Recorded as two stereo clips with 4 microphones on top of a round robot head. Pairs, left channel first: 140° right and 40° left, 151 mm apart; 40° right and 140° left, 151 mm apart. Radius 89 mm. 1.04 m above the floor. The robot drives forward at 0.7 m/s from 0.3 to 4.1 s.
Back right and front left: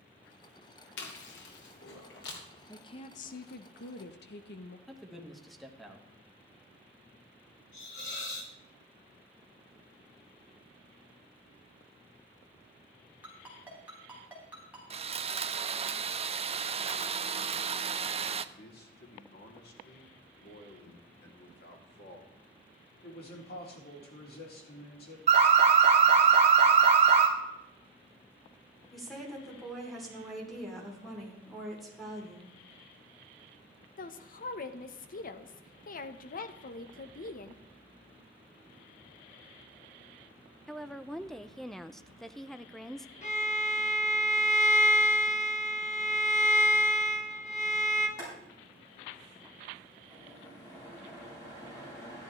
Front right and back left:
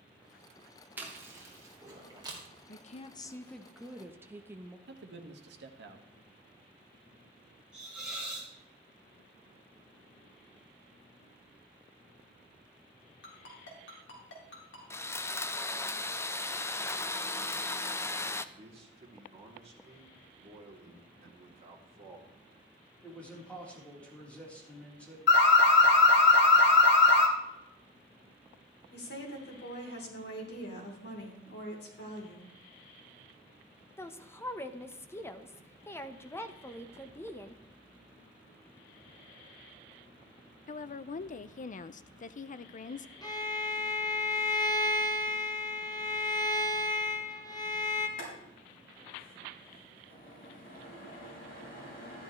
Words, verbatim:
I can't see the good of taking more. Have the goodness to step out. It was impossible to resist and answer. You say that the boy has no idea of money or its value. Those horrid mosquitoes. They are dreadfully plebeian. However, one day he announced that he had a grandson.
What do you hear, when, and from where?
1.0 s chewing: 140° right, 1.9 m; by 2.4 s 150° right, 2.5 m
2.7 s a woman speaking: 75° right, 0.7 m; by 4.8 s 140° right, 1.0 m
4.9 s a man speaking: 130° left, 1.3 m
7.7 s a hiss: 135° right, 5.5 m
13.2 s a ringtone: 45° right, 3.5 m
14.9 s sawing: 25° left, 0.5 m
18.6 s a man speaking: 165° right, 3 m
23.0 s a man speaking: 120° right, 3.5 m
25.3 s an alarm: 15° right, 1.6 m
28.9 s a woman speaking: 55° right, 3 m
34.0 s a woman speaking: 115° right, 0.9 m
40.7 s a woman speaking: 55° right, 0.5 m
43.2 s a violin: 105° right, 1.6 m
48.2 s boiling: 70° right, 5 m